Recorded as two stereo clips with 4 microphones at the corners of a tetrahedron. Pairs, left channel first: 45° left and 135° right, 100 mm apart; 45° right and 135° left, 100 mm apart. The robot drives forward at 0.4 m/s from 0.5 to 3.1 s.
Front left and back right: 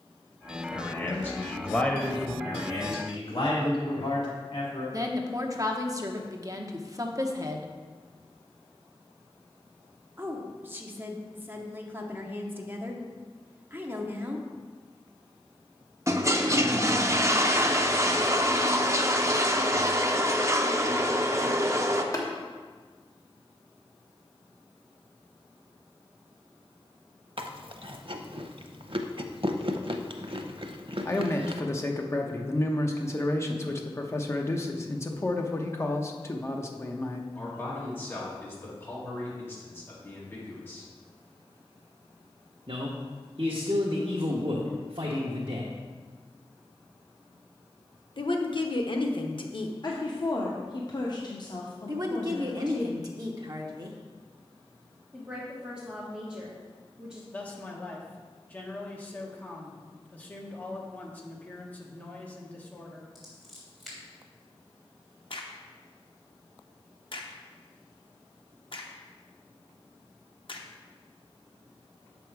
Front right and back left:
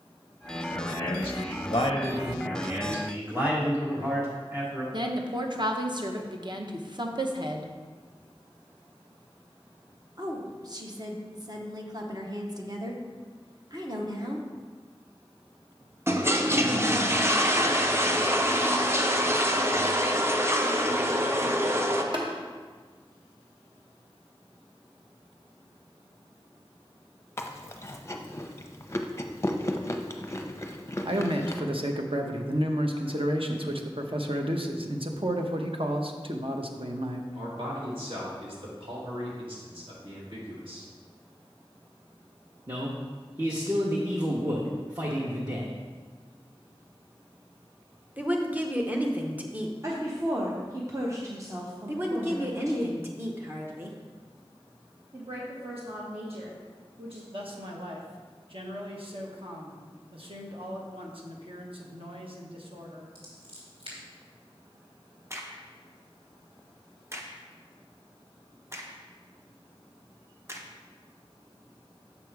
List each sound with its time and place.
0.7 s a man speaking: 15° right, 1.2 m; by 2.3 s 35° right, 0.7 m
2.4 s a man speaking: 65° left, 2.5 m; by 4.8 s 70° left, 2.5 m
4.9 s a woman speaking: 170° left, 0.8 m
10.2 s a woman speaking: 160° left, 0.9 m
16.1 s a toilet flushing: straight behind, 0.5 m
22.1 s tapping: 100° left, 1.0 m
27.4 s chewing: 110° right, 0.6 m
31.1 s a man speaking: 105° left, 0.8 m
37.4 s a man speaking: 110° left, 2 m
42.7 s a man speaking: 170° right, 1.0 m
48.2 s a woman speaking: 60° left, 0.8 m
49.8 s a woman speaking: 80° left, 0.8 m
51.9 s a woman speaking: 170° right, 0.7 m
55.1 s a woman speaking: 145° left, 1.3 m
57.3 s a man speaking: 115° left, 1.3 m
63.1 s scissors: 135° left, 3 m
65.3 s a crack: 75° left, 0.7 m